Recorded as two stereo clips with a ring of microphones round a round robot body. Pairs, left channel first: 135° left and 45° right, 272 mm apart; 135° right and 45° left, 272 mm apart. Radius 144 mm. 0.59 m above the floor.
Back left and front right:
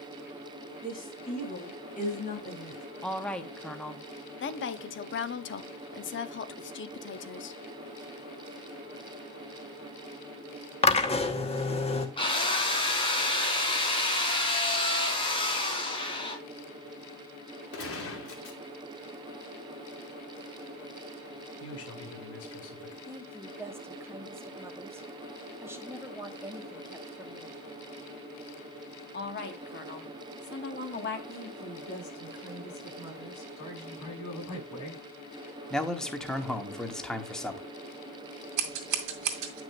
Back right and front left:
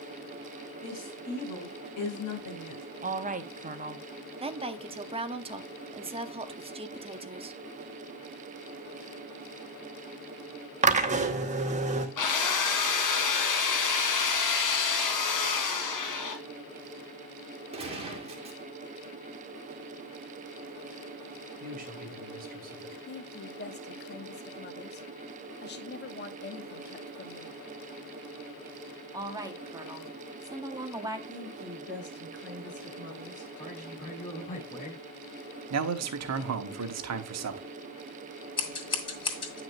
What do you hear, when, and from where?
0.8 s a woman speaking: 165° right, 6 m; by 2.9 s 160° right, 3 m
3.0 s a woman speaking: 55° left, 0.9 m
4.4 s a woman speaking: 110° left, 0.8 m
10.8 s a drill: 85° left, 1.2 m
12.2 s a drill: 150° right, 3 m
17.7 s a gunshot: 110° left, 2 m
21.6 s a man speaking: 100° left, 2.5 m
23.1 s a woman speaking: 120° right, 1.2 m
29.1 s a woman speaking: 115° left, 1.5 m
31.3 s a woman speaking: 175° left, 4.5 m
33.6 s a man speaking: 160° left, 6 m
35.7 s a man speaking: 45° left, 1.1 m
38.6 s scissors: 65° right, 2 m